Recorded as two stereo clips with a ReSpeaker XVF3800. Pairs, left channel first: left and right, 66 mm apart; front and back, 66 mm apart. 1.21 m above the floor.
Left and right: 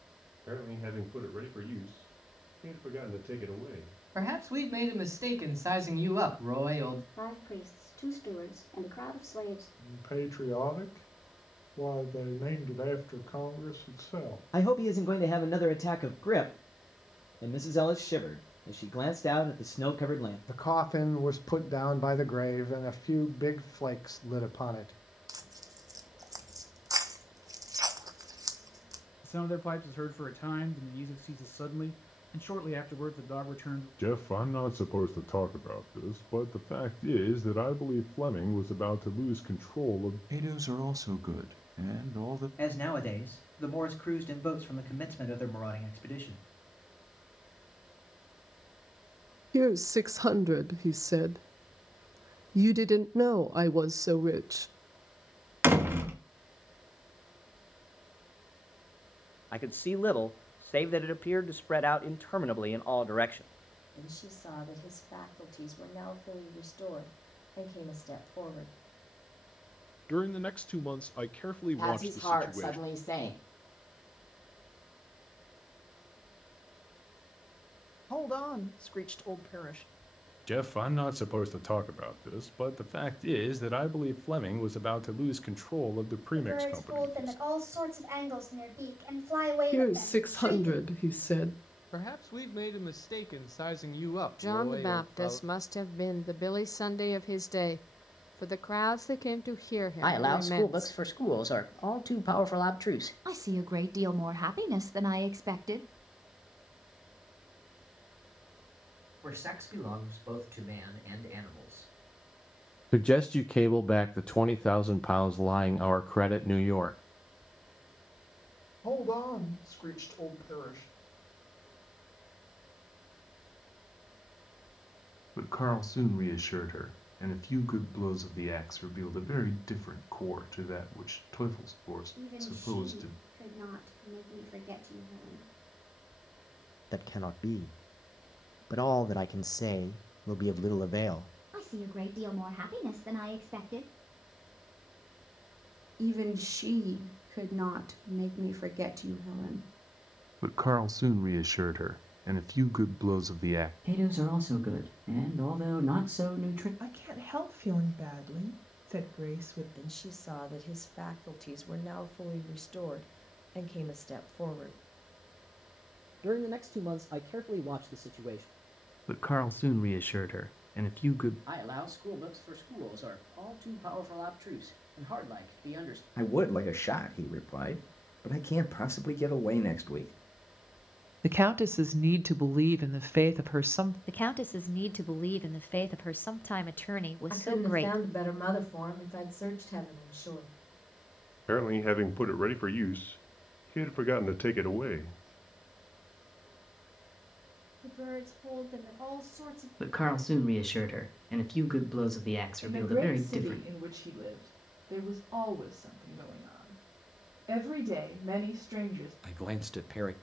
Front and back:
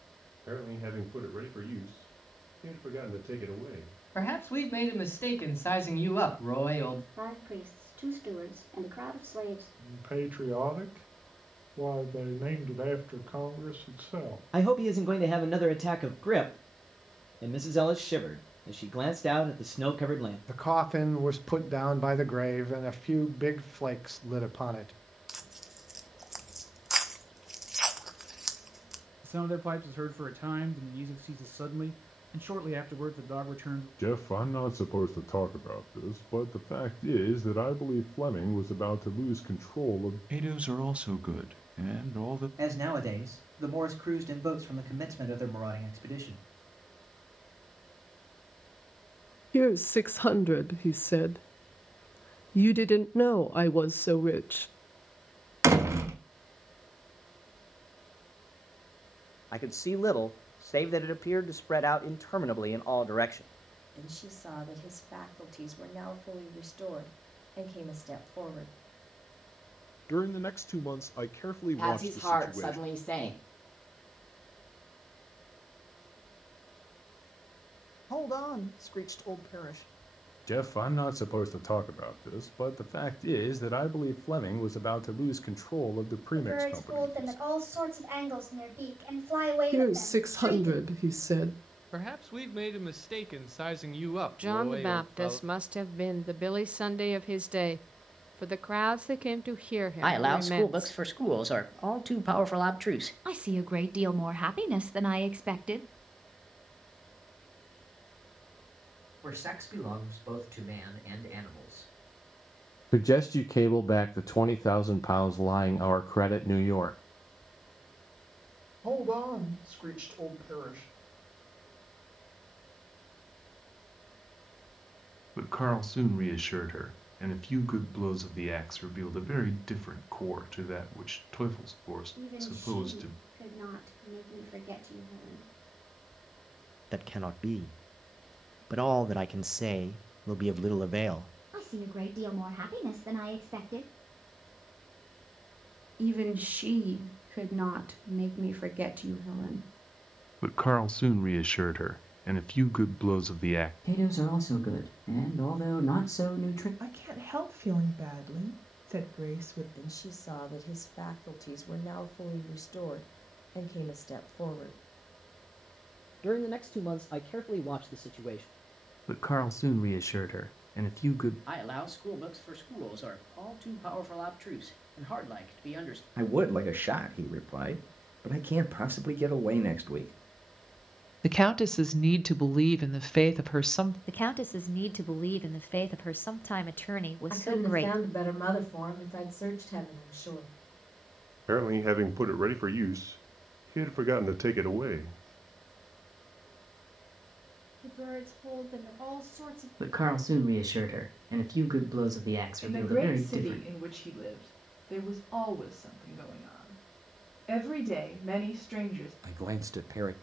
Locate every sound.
0.4 s a man speaking: 135° right, 1.9 m
4.2 s a man speaking: 50° right, 2.5 m
7.2 s a woman speaking: 125° left, 3.5 m
9.8 s a man speaking: 115° left, 2.0 m
14.5 s a man speaking: 95° left, 1.1 m
20.5 s a man speaking: 90° left, 1.1 m
25.3 s tearing paper: 95° right, 0.9 m
29.2 s a man speaking: 135° left, 1.0 m
34.0 s a man speaking: 35° left, 0.7 m
40.3 s a man speaking: 110° right, 0.8 m
42.6 s a man speaking: 150° left, 2.5 m
49.5 s a woman speaking: 60° right, 0.5 m
55.6 s a door slam: 140° right, 1.4 m
59.5 s a man speaking: 30° left, 0.7 m
64.0 s a woman speaking: 95° left, 2.5 m
70.1 s a man speaking: 25° left, 0.6 m
71.8 s a woman speaking: 70° left, 2 m
78.1 s a woman speaking: 15° left, 1.0 m
80.5 s a man speaking: straight ahead, 1.0 m
86.3 s a woman speaking: 130° right, 5 m
89.7 s a woman speaking: 150° left, 1.2 m
91.9 s a man speaking: 95° left, 0.8 m
94.4 s a woman speaking: 110° left, 0.5 m
100.0 s a man speaking: 90° left, 1.0 m
103.2 s a woman speaking: 110° right, 0.9 m
109.2 s a man speaking: 135° right, 4.5 m
112.9 s a man speaking: 15° left, 0.6 m
118.8 s a woman speaking: 115° left, 3.5 m
125.4 s a man speaking: 85° left, 1.5 m
132.2 s a woman speaking: 140° right, 3.5 m
136.9 s a man speaking: 95° left, 0.7 m
141.5 s a woman speaking: 140° right, 1.8 m
146.0 s a woman speaking: 115° right, 1.7 m
150.4 s a man speaking: 75° right, 0.6 m
153.8 s a man speaking: 45° right, 1.5 m
156.8 s a woman speaking: 135° right, 1.7 m
159.8 s a woman speaking: 5° left, 1.5 m
166.2 s a man speaking: 70° right, 0.7 m
169.1 s a man speaking: 30° left, 0.6 m
171.5 s a man speaking: 95° right, 2 m
176.2 s a man speaking: 125° left, 1.2 m
181.2 s a woman speaking: 75° right, 0.7 m
184.1 s a woman speaking: 40° left, 0.7 m
187.3 s a woman speaking: 40° left, 2.5 m
191.5 s a man speaking: 150° left, 1.0 m
197.8 s a woman speaking: 130° right, 2 m
199.8 s a man speaking: 175° left, 1.5 m
202.6 s a woman speaking: 90° right, 2.5 m
209.2 s a man speaking: 175° right, 0.8 m